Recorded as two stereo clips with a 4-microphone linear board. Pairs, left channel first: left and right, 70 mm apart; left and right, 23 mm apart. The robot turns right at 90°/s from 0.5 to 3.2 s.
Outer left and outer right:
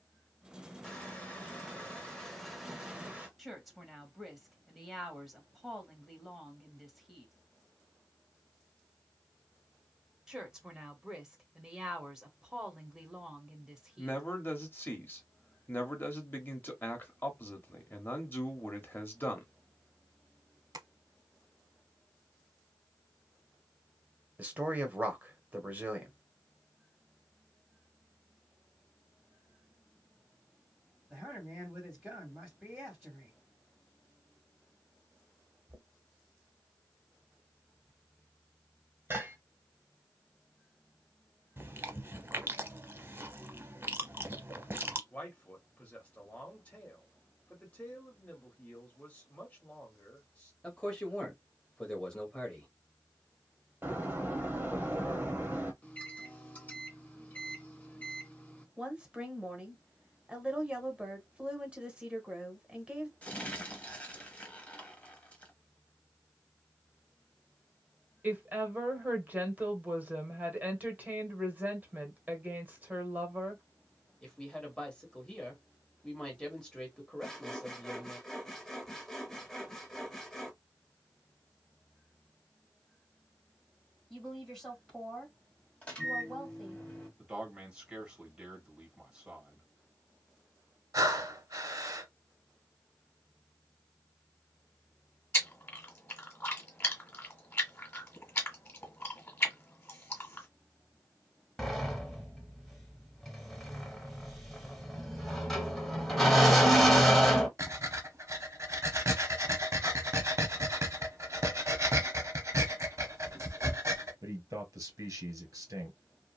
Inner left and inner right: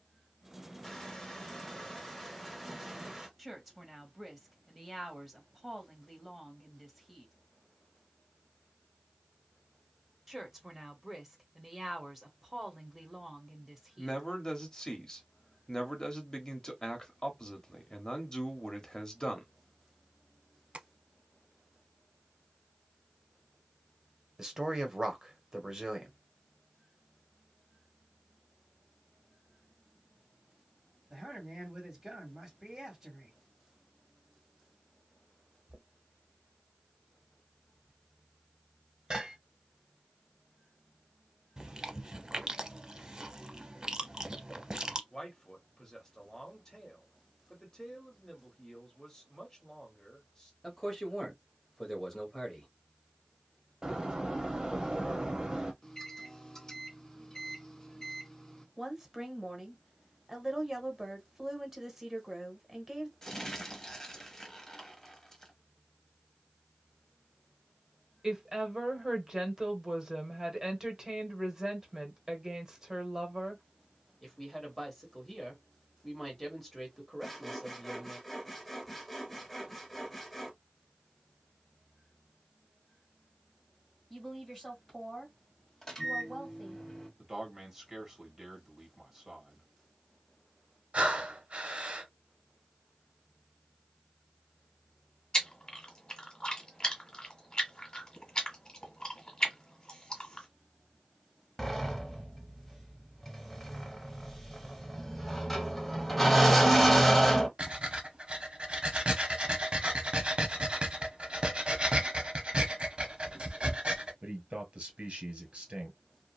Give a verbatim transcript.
Shirts were now brisk, and the hours appallingly long in this heat. Shirts were now brisk, and the hours appallingly long in this heat. Never does it cease. Never does it begin to act oppositely and undo what it has done. The story of Rock, the Brazilian. The hunter man with his gun must be after me. Whitefoot possessed a long tail, but the tail of Nimbleheels was much longer. Of course you weren't, for there was no party. One spring morning, a little yellow bird flew into the cedar grove and gave If ever her gentle bosom had entertained resentment against her lover. If we had a bicycle here, we might demonstrate the correctness of the young man. You believe yourself poor? You are wealthy. The dogman scarcely dared to leave my side. But he thought the species extinct.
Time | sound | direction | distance
0.8 | crushing | 10° left (ahead or behind) | 1.0 m
3.4 | a woman speaking | centre (ahead or behind) | 1.3 m
10.3 | a woman speaking | 10° right (ahead or behind) | 1.0 m
14.0 | a man speaking | 30° left (ahead or behind) | 1.0 m
20.7 | tapping | 70° right (ahead or behind) | 0.5 m
24.4 | a man speaking | 25° right (ahead or behind) | 0.9 m
31.1 | a man speaking | 5° right (ahead or behind) | 2 m
35.7 | knocking | 35° right (ahead or behind) | 0.8 m
41.6 | chewing | 35° right (ahead or behind) | 0.5 m
45.1 | a man speaking | 20° left (ahead or behind) | 1.1 m
50.6 | a man speaking | 10° left (ahead or behind) | 0.9 m
53.8 | a door slam | 30° right (ahead or behind) | 0.9 m
55.8 | a microwave | 20° left (ahead or behind) | 0.7 m
58.8 | a woman speaking | 15° right (ahead or behind) | 0.9 m
63.2 | crumpling | 20° left (ahead or behind) | 0.9 m
68.2 | a woman speaking | 25° right (ahead or behind) | 1.0 m
74.2 | a woman speaking | 10° left (ahead or behind) | 1.3 m
77.2 | sawing | 5° left (ahead or behind) | 0.8 m
84.1 | a woman speaking | centre (ahead or behind) | 2.0 m
85.8 | a microwave | 20° left (ahead or behind) | 1.7 m
87.2 | a man speaking | 15° right (ahead or behind) | 1.4 m
90.9 | breathing | 60° right (ahead or behind) | 0.6 m
95.3 | chewing | 30° left (ahead or behind) | 1.4 m
101.6 | a sliding door | 5° left (ahead or behind) | 0.9 m
107.6 | breathing | 45° right (ahead or behind) | 0.8 m
114.2 | a man speaking | 60° right (ahead or behind) | 1.8 m